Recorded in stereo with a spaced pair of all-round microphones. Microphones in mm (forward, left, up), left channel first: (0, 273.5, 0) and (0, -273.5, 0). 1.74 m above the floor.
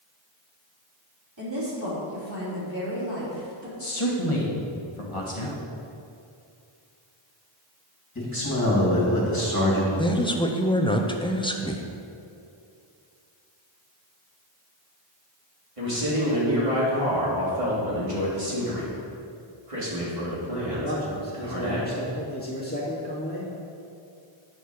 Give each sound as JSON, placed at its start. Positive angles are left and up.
{"t": 1.4, "sound": "a woman speaking", "side_deg": -55, "distance_m": 3.0}
{"t": 3.8, "sound": "a man speaking", "side_deg": 65, "distance_m": 1.7}
{"t": 8.2, "sound": "a man speaking", "side_deg": 30, "distance_m": 2.5}
{"t": 10.0, "sound": "a man speaking", "side_deg": 10, "distance_m": 0.8}
{"t": 15.8, "sound": "a man speaking", "side_deg": -75, "distance_m": 3.0}
{"t": 20.8, "sound": "a man speaking", "side_deg": 15, "distance_m": 2.0}